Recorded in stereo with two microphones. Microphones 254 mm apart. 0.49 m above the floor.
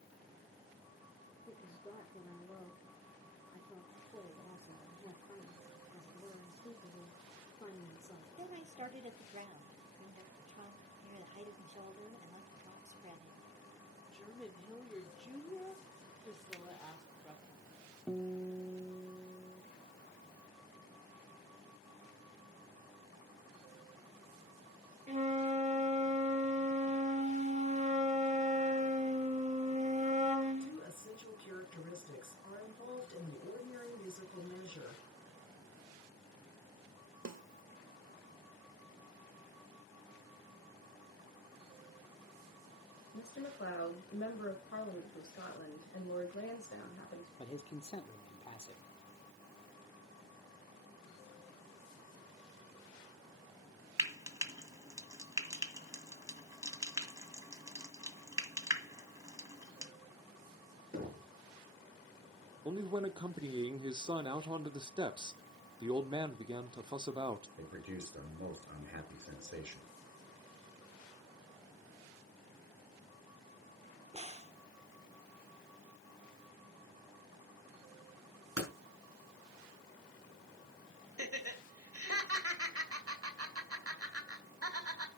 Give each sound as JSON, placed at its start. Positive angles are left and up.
{"t": 1.5, "sound": "a woman speaking", "side_deg": 15, "distance_m": 1.9}
{"t": 8.4, "sound": "a woman speaking", "side_deg": -30, "distance_m": 1.6}
{"t": 14.1, "sound": "a woman speaking", "side_deg": 0, "distance_m": 1.7}
{"t": 16.5, "sound": "a finger snap", "side_deg": 0, "distance_m": 1.1}
{"t": 18.1, "sound": "a guitar", "side_deg": -5, "distance_m": 1.0}
{"t": 25.1, "sound": "a flute", "side_deg": -25, "distance_m": 1.0}
{"t": 30.6, "sound": "a woman speaking", "side_deg": 50, "distance_m": 4.0}
{"t": 37.2, "sound": "a snare drum", "side_deg": -80, "distance_m": 0.6}
{"t": 43.1, "sound": "a woman speaking", "side_deg": 55, "distance_m": 1.9}
{"t": 47.4, "sound": "a man speaking", "side_deg": 20, "distance_m": 1.0}
{"t": 54.0, "sound": "frying", "side_deg": -15, "distance_m": 1.8}
{"t": 60.9, "sound": "knocking", "side_deg": -30, "distance_m": 3.0}
{"t": 62.6, "sound": "a man speaking", "side_deg": -20, "distance_m": 0.8}
{"t": 67.6, "sound": "a man speaking", "side_deg": -50, "distance_m": 2.0}
{"t": 74.1, "sound": "a crack", "side_deg": -25, "distance_m": 0.9}
{"t": 78.6, "sound": "a door slam", "side_deg": -70, "distance_m": 5.0}
{"t": 81.2, "sound": "laughter", "side_deg": -65, "distance_m": 3.0}